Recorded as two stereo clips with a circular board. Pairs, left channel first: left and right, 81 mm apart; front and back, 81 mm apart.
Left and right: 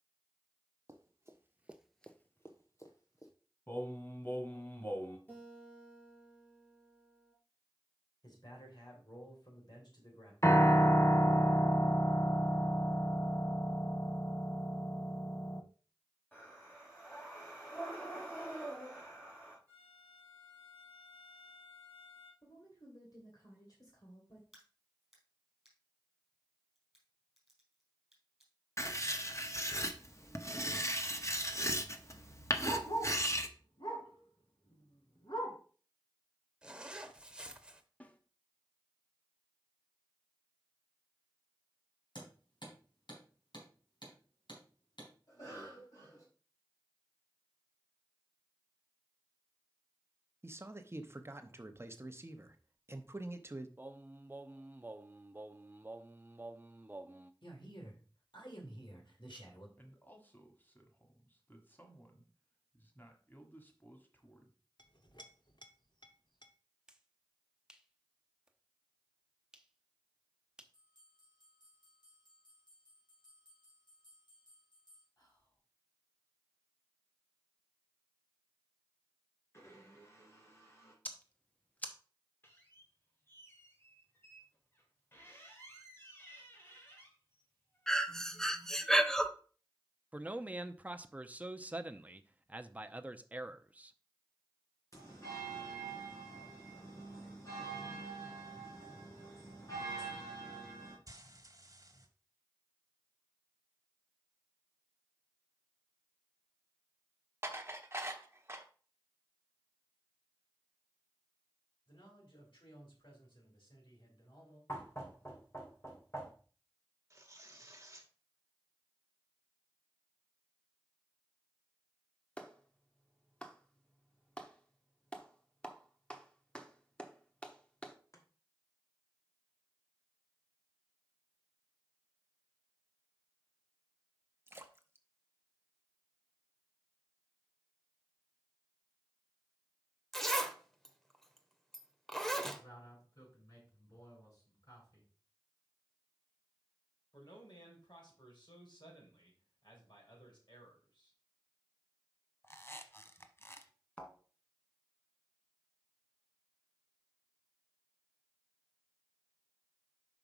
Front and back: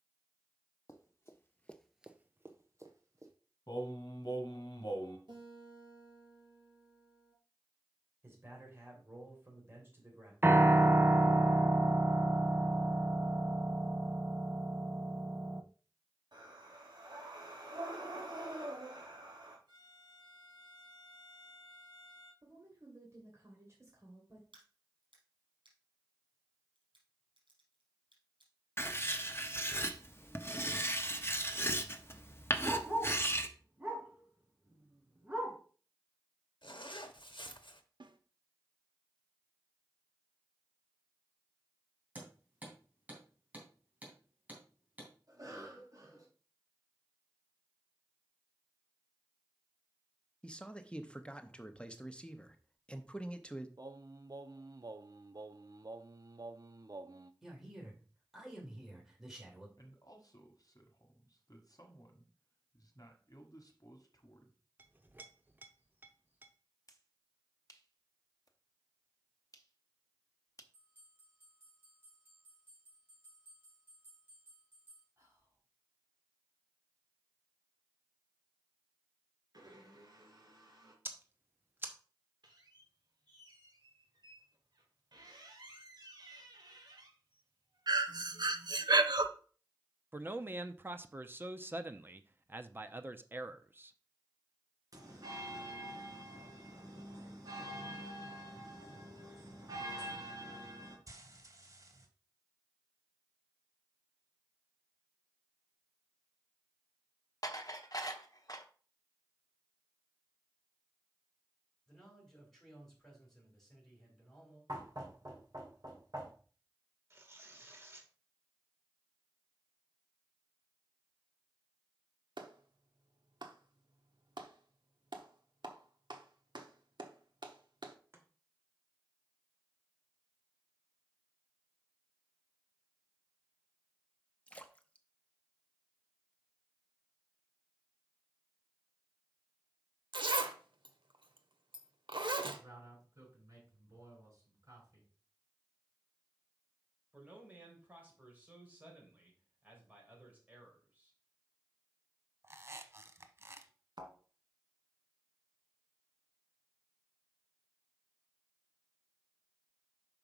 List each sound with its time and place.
0.9 s running footsteps: 45° right, 1.3 m; by 3.3 s 135° left, 1.7 m
3.7 s singing: 30° left, 1.3 m
5.3 s a guitar: 160° left, 4 m
8.2 s a man speaking: 120° left, 3 m
10.4 s a piano: 130° left, 0.7 m
16.3 s breathing: 160° left, 4.5 m
19.7 s a violin: 160° left, 3.5 m
22.4 s a woman speaking: 130° left, 2 m
24.5 s a crack: straight behind, 3.5 m
28.8 s writing: 50° left, 0.7 m
32.6 s a dog barking: 110° left, 2.0 m
36.6 s a zipper: 10° right, 0.9 m
38.0 s a snare drum: 165° left, 0.7 m
42.1 s hammering: 110° left, 3 m
45.3 s a cough: 135° left, 3.5 m
50.4 s a man speaking: 65° right, 0.7 m
53.8 s singing: 150° right, 0.5 m
57.4 s a man speaking: 95° left, 2.5 m
59.8 s a man speaking: 30° left, 1.5 m
64.8 s a clink: 115° left, 0.9 m
66.9 s a finger snap: 10° right, 0.7 m
70.7 s a bell: 115° left, 4.5 m
75.2 s whispering: 130° left, 5.5 m
79.5 s a blender: 145° left, 2.5 m
81.0 s ticking: 145° left, 1.1 m
82.4 s a squeak: 150° left, 1.5 m
87.9 s breathing: 175° left, 0.6 m
90.1 s a man speaking: 145° right, 0.5 m
94.9 s a bell: 140° left, 3.5 m
101.1 s frying: 135° right, 1.3 m
107.4 s dishes clattering: 35° right, 0.8 m
111.9 s a man speaking: 85° left, 3.5 m
114.7 s knocking: 145° left, 2.5 m
117.1 s tearing paper: 130° right, 1.4 m
122.4 s a clap: 165° left, 1.0 m
128.1 s chopping: 130° left, 1.3 m
134.5 s a splash: 60° right, 0.7 m
140.1 s a zipper: 175° left, 0.8 m
142.6 s a man speaking: 130° left, 5.5 m
147.1 s a man speaking: 110° left, 3.5 m
152.4 s a squeak: 140° left, 0.7 m
154.0 s a thud: 165° left, 1.6 m